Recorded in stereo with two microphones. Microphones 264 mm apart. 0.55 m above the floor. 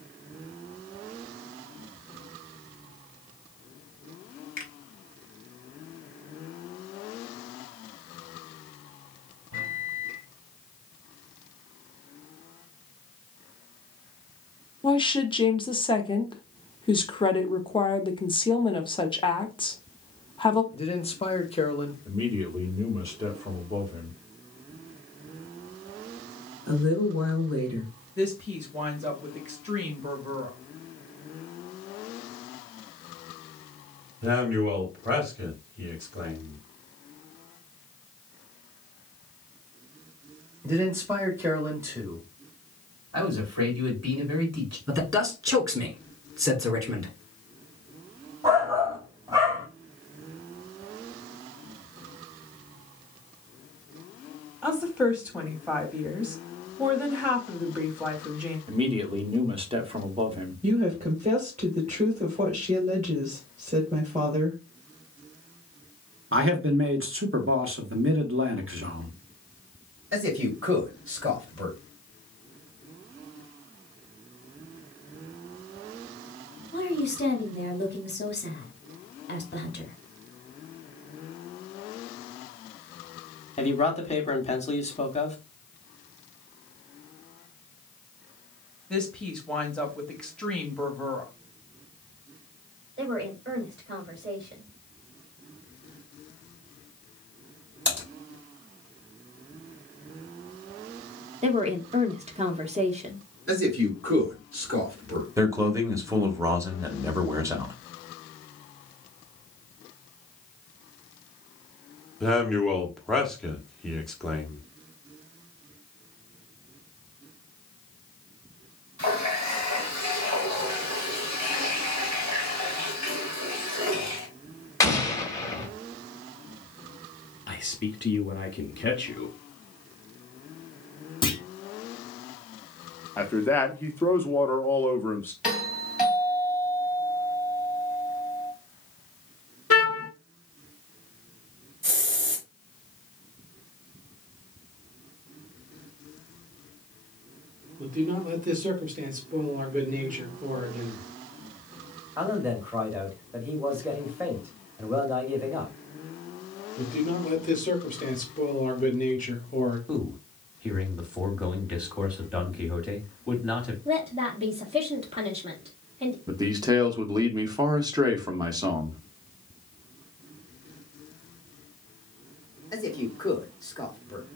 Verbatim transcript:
Why should James the Second, whose credit required the concealment of such acts, have a... It inspired Carolyn. Immediately, Numa stepped from above him. A little while later. This piece winds up with extreme bravura. Samuel Prescott, he exclaimed. It inspired Carolyn, too. I was afraid you had been a very deep... But the dust chokes me, said Sir Richmond. As the first twenty-five years, more than half of the brief life of James... Immediately, Numa stepped from above him. You have confessed to the truth of what she alleges, said my father. I have been made super boss of the Mid-Atlantic Zone. As if you could, scoffed Bert. Why are you standing there looking so sad? Asked the hunter. Have you brought the paper and pencil you spoke of? This piece winds up with extreme bravura. They were in earnest conversation. They were in earnest conversation. As if you could, scoffed Bert. Their clothing is full of rosin and never wears out. Samuel Prescott, he exclaimed. I speak to you when I can catch you. After that, he throws water all over him. Well, do not let this circumstance spoil our good nature or our dinner. Alan then cried out that he was getting faint and well nigh giving up. But do not let this circumstance spoil our good nature or... Who, hearing the foregoing discourse of Don Quixote, would not have... Let that be sufficient punishment, and... But these tales would lead me far astray from my song. As if you could, scoffed Bert.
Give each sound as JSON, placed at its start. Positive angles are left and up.
{"t": 4.6, "sound": "a finger snap", "side_deg": -30, "distance_m": 1.2}
{"t": 9.5, "sound": "a microwave", "side_deg": -65, "distance_m": 2.5}
{"t": 14.8, "sound": "a woman speaking", "side_deg": 20, "distance_m": 0.6}
{"t": 20.7, "sound": "a man speaking", "side_deg": 20, "distance_m": 0.6}
{"t": 22.1, "sound": "a man speaking", "side_deg": -20, "distance_m": 2.0}
{"t": 26.7, "sound": "a woman speaking", "side_deg": -55, "distance_m": 1.5}
{"t": 28.2, "sound": "a woman speaking", "side_deg": -25, "distance_m": 1.9}
{"t": 34.2, "sound": "a man speaking", "side_deg": -35, "distance_m": 2.0}
{"t": 40.6, "sound": "a man speaking", "side_deg": -10, "distance_m": 1.4}
{"t": 43.1, "sound": "a man speaking", "side_deg": -65, "distance_m": 2.0}
{"t": 44.9, "sound": "a man speaking", "side_deg": -10, "distance_m": 1.5}
{"t": 48.4, "sound": "a shout", "side_deg": -15, "distance_m": 1.5}
{"t": 54.6, "sound": "a woman speaking", "side_deg": -5, "distance_m": 1.2}
{"t": 58.7, "sound": "a man speaking", "side_deg": -20, "distance_m": 0.7}
{"t": 60.6, "sound": "a woman speaking", "side_deg": -25, "distance_m": 2.0}
{"t": 66.3, "sound": "a man speaking", "side_deg": -50, "distance_m": 0.8}
{"t": 70.1, "sound": "a man speaking", "side_deg": -45, "distance_m": 2.5}
{"t": 76.7, "sound": "a woman speaking", "side_deg": 40, "distance_m": 1.1}
{"t": 83.6, "sound": "a man speaking", "side_deg": 25, "distance_m": 0.9}
{"t": 88.9, "sound": "a woman speaking", "side_deg": 5, "distance_m": 1.0}
{"t": 93.0, "sound": "a woman speaking", "side_deg": -40, "distance_m": 2.0}
{"t": 97.8, "sound": "typing on a keyboard", "side_deg": -40, "distance_m": 1.8}
{"t": 101.4, "sound": "a woman speaking", "side_deg": -25, "distance_m": 0.7}
{"t": 103.5, "sound": "a man speaking", "side_deg": -55, "distance_m": 2.0}
{"t": 105.4, "sound": "a man speaking", "side_deg": -10, "distance_m": 0.9}
{"t": 112.2, "sound": "a man speaking", "side_deg": 0, "distance_m": 0.9}
{"t": 119.0, "sound": "a running tap", "side_deg": -70, "distance_m": 1.3}
{"t": 124.8, "sound": "an explosion", "side_deg": 10, "distance_m": 0.8}
{"t": 127.5, "sound": "a man speaking", "side_deg": 30, "distance_m": 0.9}
{"t": 131.2, "sound": "a clunk", "side_deg": 15, "distance_m": 1.0}
{"t": 133.2, "sound": "a man speaking", "side_deg": 10, "distance_m": 0.6}
{"t": 135.4, "sound": "a doorbell", "side_deg": -5, "distance_m": 1.6}
{"t": 139.7, "sound": "a trumpet", "side_deg": 55, "distance_m": 0.7}
{"t": 141.8, "sound": "a hiss", "side_deg": -45, "distance_m": 0.7}
{"t": 147.8, "sound": "a man speaking", "side_deg": -30, "distance_m": 1.1}
{"t": 152.2, "sound": "a man speaking", "side_deg": -5, "distance_m": 1.3}
{"t": 156.8, "sound": "a man speaking", "side_deg": 30, "distance_m": 1.0}
{"t": 159.9, "sound": "a man speaking", "side_deg": -5, "distance_m": 1.3}
{"t": 163.8, "sound": "a woman speaking", "side_deg": -20, "distance_m": 1.2}
{"t": 166.3, "sound": "a man speaking", "side_deg": -15, "distance_m": 0.7}
{"t": 172.7, "sound": "a man speaking", "side_deg": 15, "distance_m": 1.0}